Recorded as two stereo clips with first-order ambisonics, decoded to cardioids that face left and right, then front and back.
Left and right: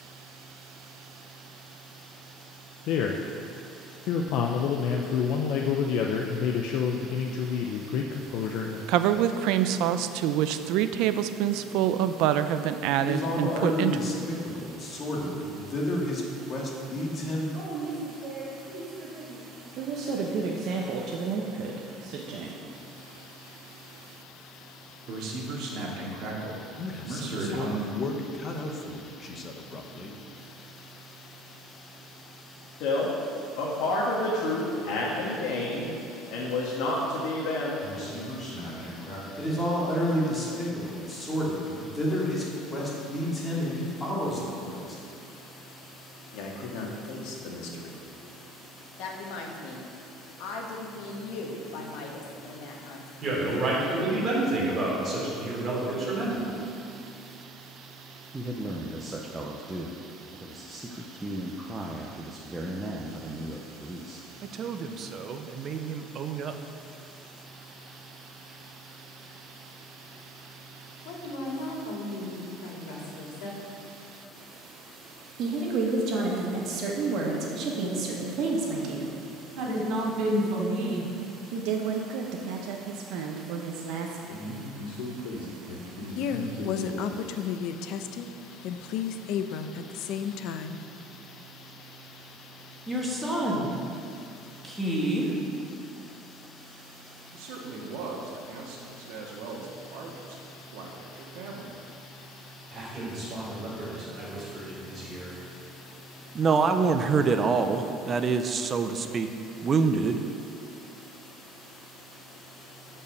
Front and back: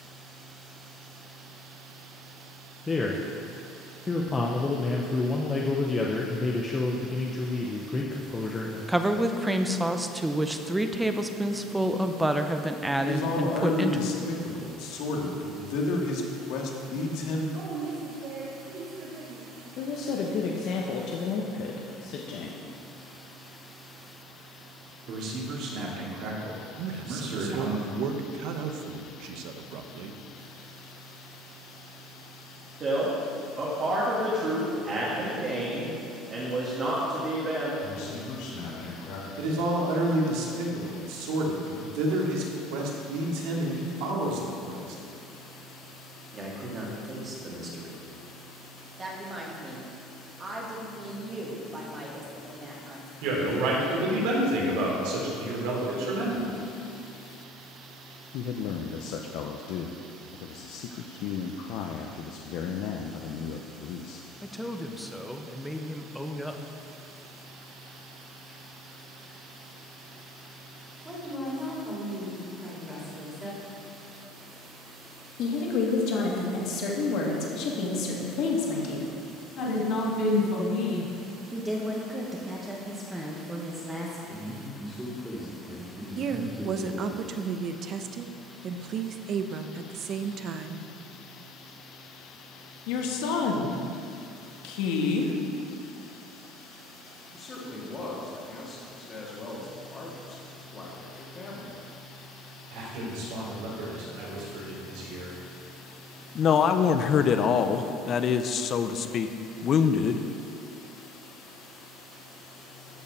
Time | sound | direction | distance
2.9 | a man speaking | 75° left | 0.7 m
8.9 | a woman speaking | 100° right | 0.5 m
13.0 | a man speaking | 30° left | 2 m
17.5 | a woman speaking | 140° right | 2 m
19.8 | a woman speaking | 45° right | 1.0 m
25.1 | a man speaking | 135° right | 2 m
26.8 | a man speaking | 155° left | 1.0 m
32.8 | a man speaking | 120° left | 1.7 m
37.8 | a man speaking | 20° left | 4.5 m
39.4 | a man speaking | 170° left | 2.5 m
46.3 | a man speaking | 110° left | 2 m
49.0 | a woman speaking | 110° left | 1.8 m
53.2 | a man speaking | 160° right | 3 m
58.3 | a man speaking | 10° right | 0.7 m
64.4 | a man speaking | 90° right | 0.6 m
71.0 | a woman speaking | 100° left | 2.5 m
75.4 | a woman speaking | 40° right | 2 m
79.6 | a woman speaking | 50° right | 2.5 m
81.5 | a woman speaking | 100° right | 1.0 m
84.3 | a man speaking | 95° left | 2.5 m
86.2 | a woman speaking | 125° left | 0.7 m
92.9 | a woman speaking | 5° right | 1.7 m
97.3 | a man speaking | 70° right | 1.6 m
102.7 | a man speaking | 165° right | 4 m
106.3 | a man speaking | 35° right | 0.5 m